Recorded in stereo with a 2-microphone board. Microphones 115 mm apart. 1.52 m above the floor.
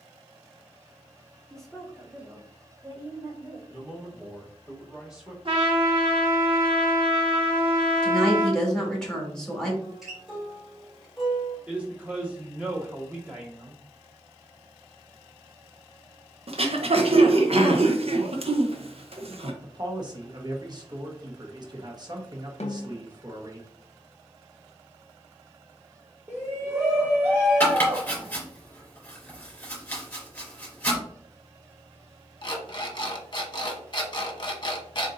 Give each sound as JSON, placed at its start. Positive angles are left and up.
{"t": 1.5, "sound": "a woman speaking", "side_deg": 5, "distance_m": 1.6}
{"t": 3.7, "sound": "a man speaking", "side_deg": -5, "distance_m": 2.5}
{"t": 5.5, "sound": "a trumpet", "side_deg": -50, "distance_m": 1.3}
{"t": 8.0, "sound": "a woman speaking", "side_deg": 5, "distance_m": 2.0}
{"t": 9.8, "sound": "a guitar", "side_deg": -5, "distance_m": 3.0}
{"t": 11.7, "sound": "a man speaking", "side_deg": -10, "distance_m": 1.8}
{"t": 16.5, "sound": "throat clearing", "side_deg": -55, "distance_m": 0.8}
{"t": 19.6, "sound": "a man speaking", "side_deg": -35, "distance_m": 1.3}
{"t": 22.6, "sound": "a snare drum", "side_deg": 70, "distance_m": 0.8}
{"t": 26.3, "sound": "a shout", "side_deg": -20, "distance_m": 0.9}
{"t": 27.6, "sound": "chopping", "side_deg": 15, "distance_m": 2.5}
{"t": 32.4, "sound": "an alarm clock", "side_deg": 40, "distance_m": 1.1}